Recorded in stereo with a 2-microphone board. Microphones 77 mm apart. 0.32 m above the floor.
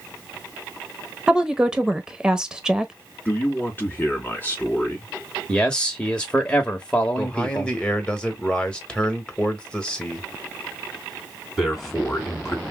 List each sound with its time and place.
1.3 s a woman speaking: 10° right (ahead or behind), 0.9 m
3.2 s a man speaking: 25° left (ahead or behind), 3 m
5.5 s a man speaking: 10° left (ahead or behind), 1.2 m
7.2 s a man speaking: 10° left (ahead or behind), 1.5 m
11.6 s a man speaking: 5° left (ahead or behind), 3 m